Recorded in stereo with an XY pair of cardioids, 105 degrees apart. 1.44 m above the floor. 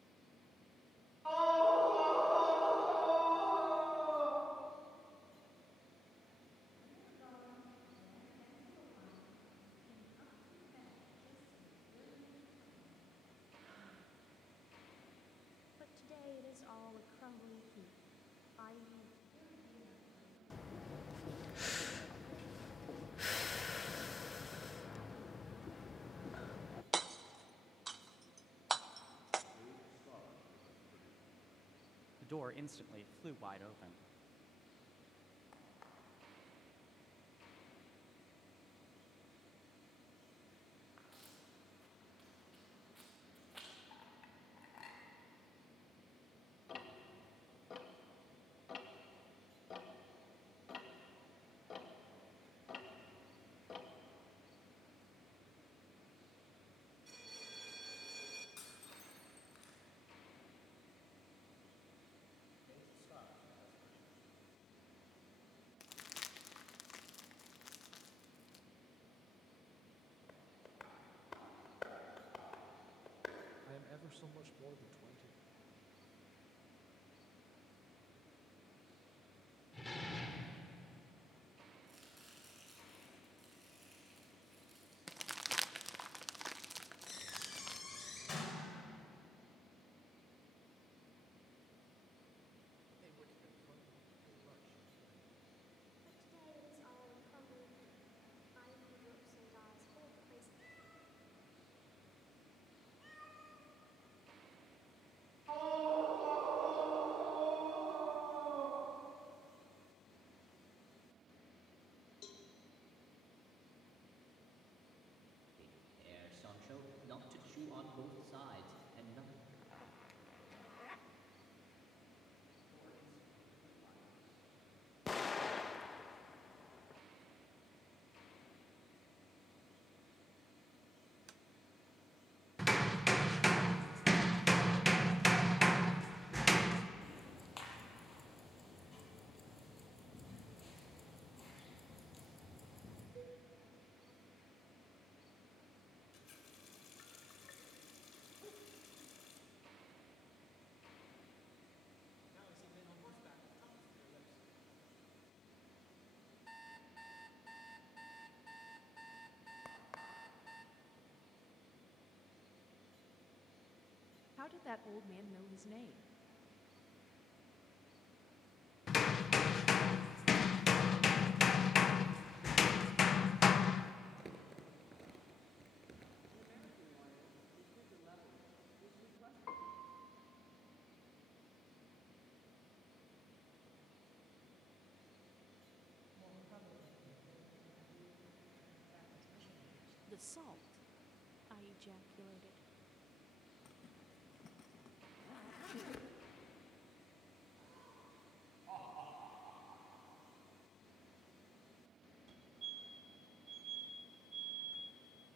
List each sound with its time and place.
1.2 s a scream: 5° right, 2.0 m
6.8 s a woman speaking: 50° left, 7 m
13.6 s breathing: 45° right, 1.9 m
15.8 s a woman speaking: 65° left, 1.5 m
19.2 s a woman speaking: 10° right, 9.5 m
20.5 s breathing: 30° left, 0.8 m
26.9 s hammering: 30° right, 0.7 m
29.5 s a man speaking: 30° left, 3.5 m
32.2 s a man speaking: 15° right, 1.0 m
35.5 s a crack: 35° left, 5.5 m
41.0 s footsteps: 5° right, 8 m
43.9 s a clink: 60° left, 6 m
46.7 s ticking: 40° left, 3 m
57.1 s a bell: 20° right, 2.5 m
58.6 s breaking glass: 50° left, 7.5 m
62.6 s a man speaking: 60° left, 6 m
65.8 s crumpling: 45° left, 1.4 m
70.3 s tapping: 25° left, 4 m
73.7 s a man speaking: 50° right, 1.3 m
79.7 s a door slam: 10° left, 3 m
81.9 s chopping: 10° right, 9 m
85.1 s crumpling: 10° right, 0.7 m
87.1 s a door slam: 30° left, 6 m
93.0 s a man speaking: 40° right, 4.5 m
96.0 s a woman speaking: 5° right, 5 m
100.6 s a cat meowing: straight ahead, 5.5 m
105.5 s a scream: 65° right, 3.5 m
112.2 s a cowbell: 70° left, 3 m
115.6 s a man speaking: 65° right, 3 m
119.5 s a zipper: 20° left, 1.8 m
122.6 s a man speaking: 55° left, 8.5 m
125.1 s an explosion: 30° left, 1.1 m
131.3 s tapping: 55° right, 0.6 m
132.6 s hammering: 10° right, 1.1 m
137.0 s ticking: 25° left, 7 m
143.2 s a cowbell: 55° right, 3.5 m
146.1 s a running tap: 65° left, 4 m
148.4 s a sneeze: straight ahead, 4 m
152.3 s a man speaking: 45° left, 6 m
156.5 s an alarm clock: 5° right, 1.7 m
159.7 s a crack: 30° left, 3.5 m
164.4 s a woman speaking: 10° left, 1.4 m
168.9 s hammering: 45° left, 0.9 m
174.1 s crumpling: 25° right, 4.5 m
176.3 s a woman speaking: 40° right, 3.5 m
179.5 s a piano: 65° left, 2 m
186.2 s a woman speaking: 55° right, 7 m
190.1 s a woman speaking: 25° right, 0.6 m
193.7 s a zipper: 50° left, 2.5 m
197.6 s laughter: 70° right, 8 m
202.3 s a fire alarm: 55° right, 4.5 m